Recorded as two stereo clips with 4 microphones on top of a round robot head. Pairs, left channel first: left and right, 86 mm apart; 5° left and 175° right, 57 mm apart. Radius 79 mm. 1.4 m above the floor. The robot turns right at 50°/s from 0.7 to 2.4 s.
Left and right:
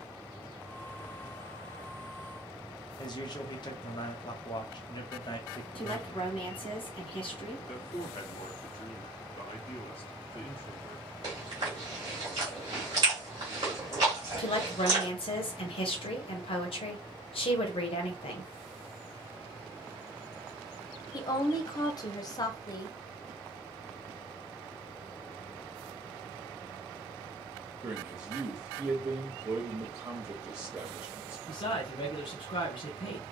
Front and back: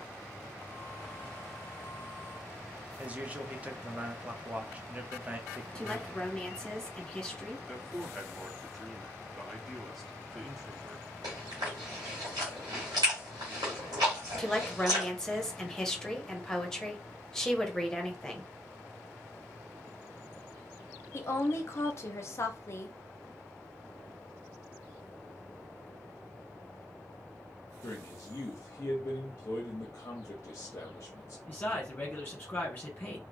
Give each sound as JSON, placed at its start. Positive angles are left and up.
{"t": 3.0, "sound": "a man speaking", "azimuth_deg": 120, "distance_m": 1.0}
{"t": 5.8, "sound": "a woman speaking", "azimuth_deg": 80, "distance_m": 1.6}
{"t": 7.7, "sound": "a man speaking", "azimuth_deg": 95, "distance_m": 1.8}
{"t": 11.2, "sound": "chewing", "azimuth_deg": -140, "distance_m": 1.5}
{"t": 14.4, "sound": "a woman speaking", "azimuth_deg": 85, "distance_m": 1.1}
{"t": 21.1, "sound": "a woman speaking", "azimuth_deg": 45, "distance_m": 0.7}
{"t": 27.8, "sound": "a man speaking", "azimuth_deg": -35, "distance_m": 0.8}
{"t": 31.5, "sound": "a man speaking", "azimuth_deg": 70, "distance_m": 1.1}